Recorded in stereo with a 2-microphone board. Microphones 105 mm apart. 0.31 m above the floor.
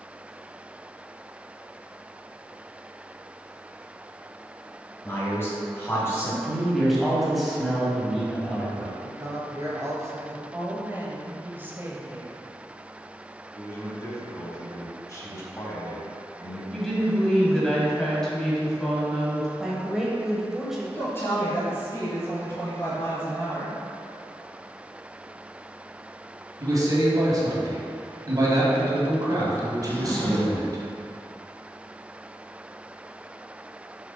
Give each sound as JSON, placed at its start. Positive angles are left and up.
{"t": 5.0, "sound": "a man speaking", "side_deg": 25, "distance_m": 1.6}
{"t": 6.4, "sound": "a man speaking", "side_deg": 0, "distance_m": 1.8}
{"t": 9.0, "sound": "a man speaking", "side_deg": -30, "distance_m": 1.2}
{"t": 10.5, "sound": "a woman speaking", "side_deg": -20, "distance_m": 1.1}
{"t": 13.5, "sound": "a man speaking", "side_deg": 30, "distance_m": 1.7}
{"t": 16.7, "sound": "a woman speaking", "side_deg": 5, "distance_m": 1.7}
{"t": 19.6, "sound": "a woman speaking", "side_deg": -5, "distance_m": 1.3}
{"t": 20.9, "sound": "a woman speaking", "side_deg": 25, "distance_m": 1.8}
{"t": 26.6, "sound": "a man speaking", "side_deg": -40, "distance_m": 1.8}
{"t": 29.8, "sound": "a drawer", "side_deg": 15, "distance_m": 0.9}